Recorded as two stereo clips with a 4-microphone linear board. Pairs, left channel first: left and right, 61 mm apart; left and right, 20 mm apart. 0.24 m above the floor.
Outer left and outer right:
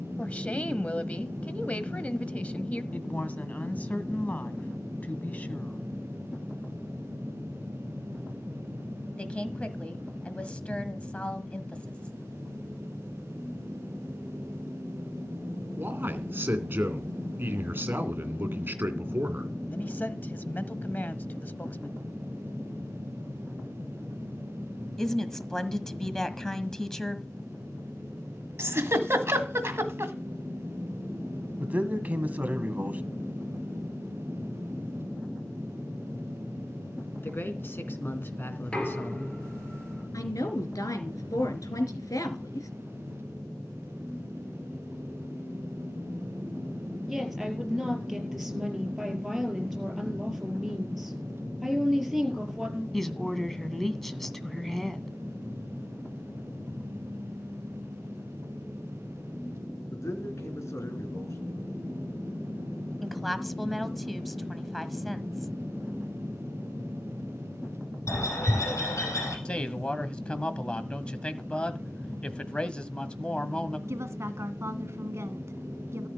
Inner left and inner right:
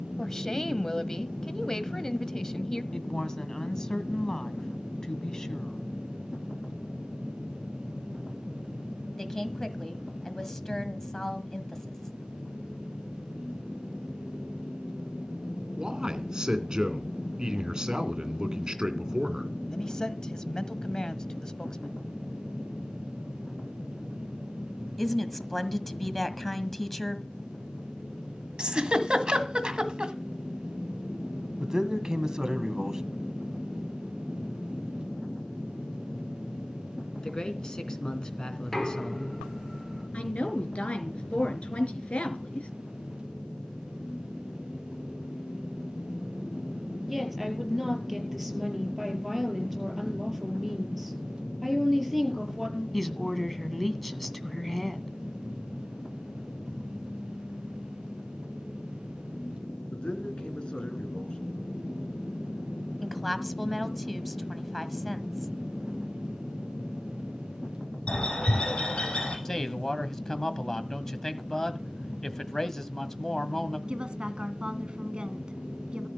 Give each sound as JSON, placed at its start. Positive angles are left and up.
{"t": 0.2, "sound": "a woman speaking", "side_deg": 20, "distance_m": 1.1}
{"t": 2.9, "sound": "a woman speaking", "side_deg": 30, "distance_m": 1.5}
{"t": 9.2, "sound": "a woman speaking", "side_deg": 20, "distance_m": 1.5}
{"t": 15.8, "sound": "a man speaking", "side_deg": -35, "distance_m": 2.5}
{"t": 19.7, "sound": "a man speaking", "side_deg": 30, "distance_m": 1.1}
{"t": 25.0, "sound": "a woman speaking", "side_deg": 5, "distance_m": 1.5}
{"t": 28.6, "sound": "a giggle", "side_deg": -45, "distance_m": 1.7}
{"t": 31.6, "sound": "a man speaking", "side_deg": -30, "distance_m": 1.6}
{"t": 37.2, "sound": "a man speaking", "side_deg": 35, "distance_m": 3.0}
{"t": 38.6, "sound": "knocking", "side_deg": 20, "distance_m": 3.5}
{"t": 40.1, "sound": "a woman speaking", "side_deg": 70, "distance_m": 3.5}
{"t": 47.1, "sound": "a woman speaking", "side_deg": 0, "distance_m": 5.0}
{"t": 52.9, "sound": "a woman speaking", "side_deg": 5, "distance_m": 1.6}
{"t": 59.9, "sound": "a man speaking", "side_deg": 50, "distance_m": 3.5}
{"t": 63.0, "sound": "a woman speaking", "side_deg": 0, "distance_m": 1.2}
{"t": 68.1, "sound": "a bird", "side_deg": 55, "distance_m": 5.5}
{"t": 69.5, "sound": "a man speaking", "side_deg": 20, "distance_m": 1.3}
{"t": 73.9, "sound": "a woman speaking", "side_deg": -50, "distance_m": 1.7}